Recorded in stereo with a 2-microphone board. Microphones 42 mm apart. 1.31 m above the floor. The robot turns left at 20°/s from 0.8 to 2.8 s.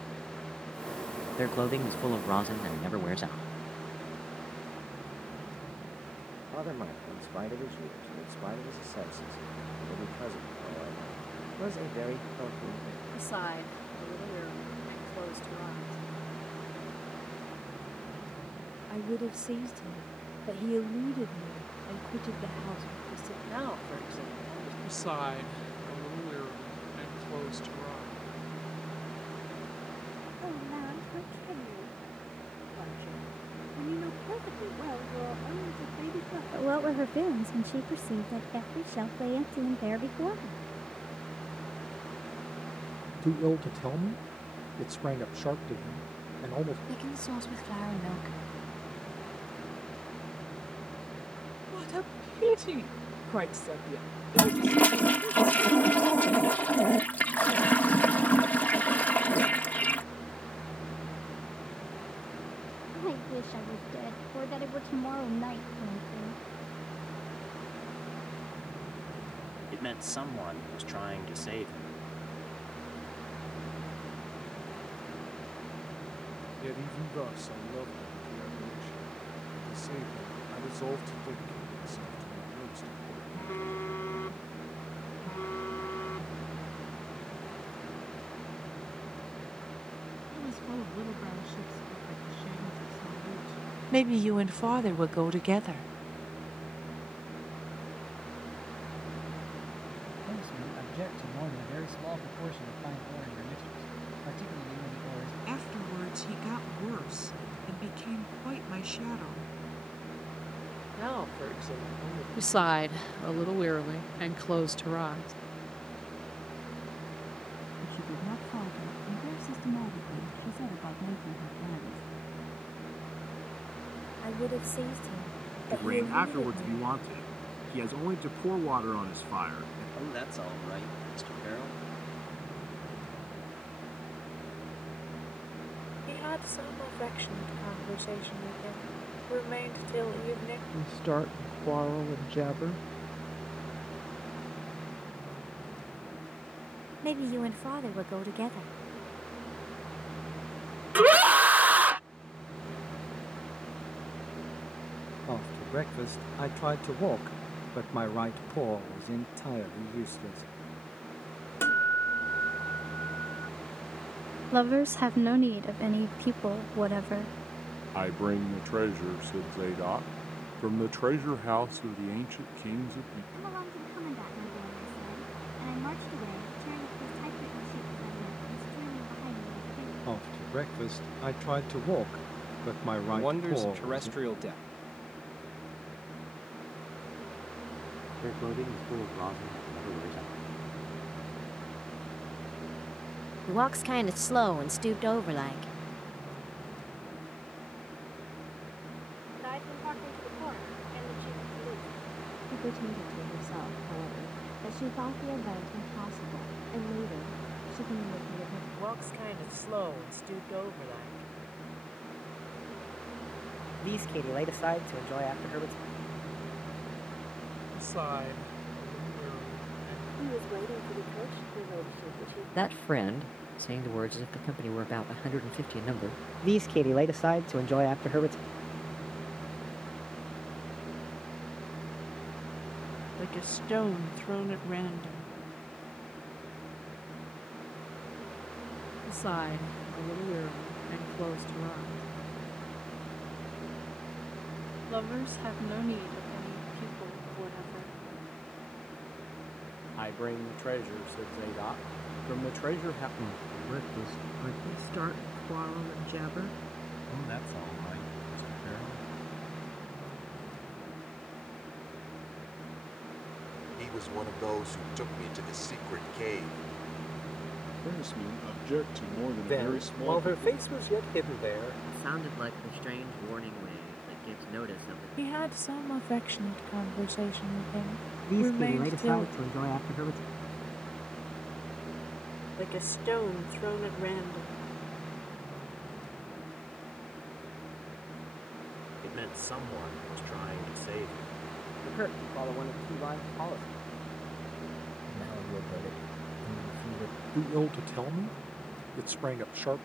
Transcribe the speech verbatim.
Their clothing is full of rosin and never wears out. Father Mike, in spite of his years and in spite of his asceticism, the little cousin, however, was a very healthy man. He sighed, a little wearily, and closed her eyes. I would have seized him, but he eluded me and quitted the house with Mister Now, for example. He sighed, a little wearily, and closed her eyes. Oh, man, how can you? And you know perfectly well you're only the baby girl. But what were her feelings when she perceived that every shelf lay empty and bare before her? Too ill to tell me? It sprang up sharp to him, and almost... Thicken the sauce with flour and milk. What a pity! Cried Cynthia. I wish I was dead, or that it were tomorrow night, frankly. It meant someone was trying to save him. Yet even thus I loved him to admiration. To save him, I resolved to dedicate myself to my most important duty. It was full of little brown ships like the shavings of some beach. Maybe you and Father will go together. Most men object to more than a very small proportion of fine ore in their niches, particularly when the ore is... Afterwards, he got worse and became quite my shadow. Now, for example... She sighed, a little wearily, and closed her eyes. But she did not falter, and very systematically, she said about making her plans. I would have seized him. The grain afterwards be wanted. He has only to pour water on his fire. Oh, that's all right, Mister Carroll. He had some affectionate conversation with him, remained till evening. We start and quarrel and jabber. Maybe you and Father will go together. After breakfast, I tried to walk, but my right paw was entirely useless. Lovers have no need of any pupil whatever. I bring the treasure, said Zadok, from the treasure house of the ancient kings of Egypt. Come along to the commandant, my boy, I said, and I marched away, tearing up as tightly my sheep as I went, and stealing behind me with fear. After breakfast, I tried to walk, but my right Wonders paw of terrestrial was... depth. Their clothing is full of rosin that never wears out. He walks kind of slow and stooped over like. But I've been talking to the coroner and the chief of police. She pretended to herself, however, that she thought the event impossible, and later she communicated with him. Walks kind of slow and stooped over like. These Katie laid aside to enjoy after Herbert's. Sighed. He was waiting for the coach, your ladyship. That friend, saying the words as if the company were about one hundred fifty in number. These Katie laid aside to enjoy after Herbert's. Like a stone thrown at random. He sighed, a little wearily, and closed her eyes. Lovers have no need of any people whatever. I bring the treasure, said Zadok, from the treasure house. Breakfast. We start quarrel and jabber. Oh, that's all right, Mister Carroll. He was one of those who took me to the secret cave. Firstmen object to more than then, a very small... while her face was yet hidden there, it sounded like the strange warning wave that gives notice of it. He had some affectionate conversation with him. These Katie laid aside to enjoy after Herbert's. Like a stone thrown at random. It meant someone was trying to save him. It hurt to follow one of the two lines of policy. Now you have heard it. Too ill to tell me? It sprang up sharp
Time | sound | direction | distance
1.4 | a man speaking | 55° left (ahead or behind) | ?
6.5 | a man speaking | 75° right (ahead or behind) | ?
13.1 | a woman speaking | 80° left | ?
18.9 | a woman speaking | 20° right (ahead or behind) | ?
23.5 | a woman speaking | 30° right (ahead or behind) | ?
24.8 | a woman speaking | 5° left (ahead or behind) | ?
30.4 | a woman speaking | 80° right | ?
36.5 | a woman speaking | 65° right (ahead or behind) | ?
43.2 | a man speaking | 10° right (ahead or behind) | ?
46.9 | a woman speaking | 20° left (ahead or behind) | ?
51.7 | a woman speaking | 20° right (ahead or behind) | ?
54.4 | a toilet flushing | 40° left (ahead or behind) | ?
62.9 | a woman speaking | 50° left (ahead or behind) | ?
69.7 | a man speaking | 15° right (ahead or behind) | ?
76.6 | a man speaking | centre (ahead or behind) | ?
83.3 | a phone buzzing | 70° left (ahead or behind) | ?
90.3 | a woman speaking | 20° right (ahead or behind) | ?
93.9 | a woman speaking | 25° right (ahead or behind) | ?
100.3 | a man speaking | 30° right (ahead or behind) | ?
105.5 | a woman speaking | 15° right (ahead or behind) | ?
111.0 | a woman speaking | 25° right (ahead or behind) | ?
112.4 | a woman speaking | 15° left (ahead or behind) | ?
117.8 | a woman speaking | 75° left (ahead or behind) | ?
124.2 | a woman speaking | 55° left (ahead or behind) | ?
125.7 | a man speaking | 50° right (ahead or behind) | ?
130.0 | a man speaking | 15° left (ahead or behind) | ?
136.1 | a woman speaking | 55° left (ahead or behind) | ?
140.7 | a woman speaking | 15° left (ahead or behind) | ?
147.0 | a woman speaking | 60° right (ahead or behind) | ?
150.9 | a scream | 40° right (ahead or behind) | ?
155.3 | a man speaking | 65° left (ahead or behind) | ?
161.6 | a guitar | 70° left (ahead or behind) | ?
164.5 | a woman speaking | 65° right (ahead or behind) | ?
167.9 | a man speaking | 75° right (ahead or behind) | ?
173.3 | a woman speaking | 85° right | ?
180.1 | a man speaking | 25° left (ahead or behind) | ?
183.1 | a man speaking | 10° right (ahead or behind) | ?
188.2 | a man speaking | 45° right (ahead or behind) | ?
193.5 | a woman speaking | 5° left (ahead or behind) | ?
199.4 | a woman speaking | 45° right (ahead or behind) | ?
202.5 | a woman speaking | 25° right (ahead or behind) | ?
208.7 | a woman speaking | 60° right (ahead or behind) | ?
213.8 | a man speaking | 55° left (ahead or behind) | ?
217.7 | a woman speaking | 75° right (ahead or behind) | ?
220.2 | a woman speaking | 55° right (ahead or behind) | ?
222.6 | a man speaking | 40° left (ahead or behind) | ?
226.4 | a man speaking | 15° left (ahead or behind) | ?
233.2 | a woman speaking | 30° left (ahead or behind) | ?
239.1 | a woman speaking | 60° left (ahead or behind) | ?
244.9 | a woman speaking | 55° right (ahead or behind) | ?
250.0 | a man speaking | 65° left (ahead or behind) | ?
253.2 | a man speaking | 20° right (ahead or behind) | ?
254.7 | a woman speaking | 70° right (ahead or behind) | ?
257.1 | a man speaking | 50° left (ahead or behind) | ?
263.8 | a man speaking | 5° left (ahead or behind) | ?
267.8 | a man speaking | 15° right (ahead or behind) | ?
269.5 | a man speaking | 70° left (ahead or behind) | ?
271.9 | a man speaking | 35° right (ahead or behind) | ?
275.2 | a woman speaking | 60° left (ahead or behind) | ?
278.3 | a man speaking | 75° left (ahead or behind) | ?
282.6 | a woman speaking | 60° left (ahead or behind) | ?
289.0 | a man speaking | 60° right (ahead or behind) | ?
291.9 | a man speaking | 65° left (ahead or behind) | ?
295.1 | a man speaking | 40° right (ahead or behind) | ?
297.3 | a man speaking | 45° right (ahead or behind) | ?